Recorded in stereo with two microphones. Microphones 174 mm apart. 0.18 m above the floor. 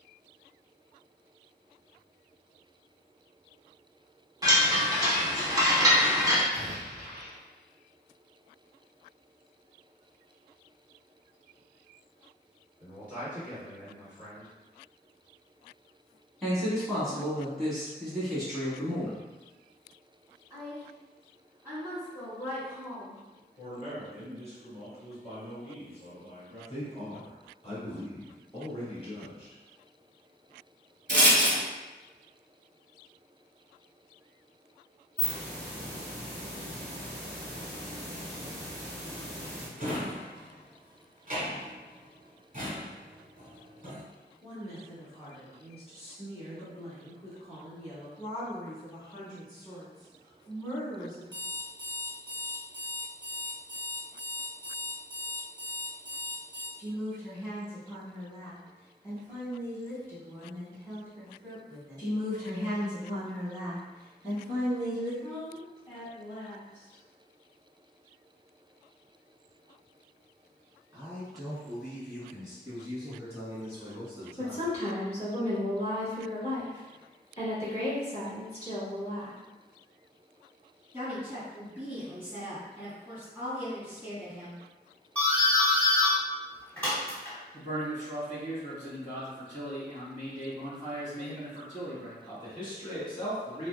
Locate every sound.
4.4 s a chime: 20° right (ahead or behind), 0.5 m
6.5 s an explosion: 20° left (ahead or behind), 1.6 m
12.8 s a man speaking: 30° left (ahead or behind), 1.8 m
16.4 s a man speaking: centre (ahead or behind), 1.1 m
20.5 s a woman speaking: 10° right (ahead or behind), 1.3 m
23.6 s a man speaking: 40° left (ahead or behind), 1.5 m
26.7 s a man speaking: 35° left (ahead or behind), 1.2 m
31.1 s a rattle: 70° right (ahead or behind), 0.6 m
35.2 s a hiss: 20° left (ahead or behind), 1.4 m
39.8 s a drawer: 50° right (ahead or behind), 1.1 m
44.4 s a woman speaking: 35° left (ahead or behind), 1.2 m
48.2 s a woman speaking: 25° left (ahead or behind), 1.1 m
51.3 s an alarm clock: 15° right (ahead or behind), 1.5 m
56.8 s a woman speaking: 15° left (ahead or behind), 1.0 m
62.0 s a woman speaking: 20° right (ahead or behind), 1.5 m
65.2 s a woman speaking: 25° left (ahead or behind), 1.5 m
70.9 s a man speaking: 15° right (ahead or behind), 2.0 m
72.7 s a man speaking: 15° right (ahead or behind), 1.4 m
74.4 s a woman speaking: 35° left (ahead or behind), 1.2 m
80.9 s a woman speaking: 10° right (ahead or behind), 1.6 m
85.2 s a doorbell: 10° left (ahead or behind), 2.0 m
87.5 s a man speaking: 25° right (ahead or behind), 1.6 m
92.2 s a man speaking: 25° left (ahead or behind), 1.5 m